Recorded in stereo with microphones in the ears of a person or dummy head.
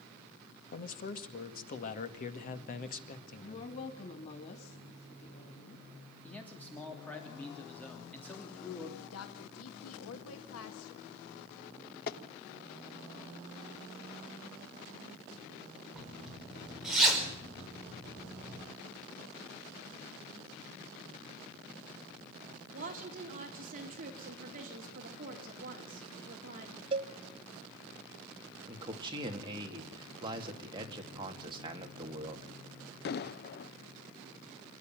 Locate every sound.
0.7 s a man speaking: 45° left (ahead or behind), 1.9 m
3.4 s a woman speaking: 40° left (ahead or behind), 2.5 m
6.2 s a man speaking: 10° left (ahead or behind), 3 m
9.0 s a woman speaking: 85° left, 2 m
12.1 s tapping: 55° left (ahead or behind), 1.2 m
15.9 s a zipper: centre (ahead or behind), 5 m
22.7 s a woman speaking: 50° right (ahead or behind), 3.5 m
26.9 s a cowbell: 30° right (ahead or behind), 0.6 m
28.7 s a man speaking: 25° right (ahead or behind), 2.5 m
33.0 s an explosion: 50° left (ahead or behind), 0.7 m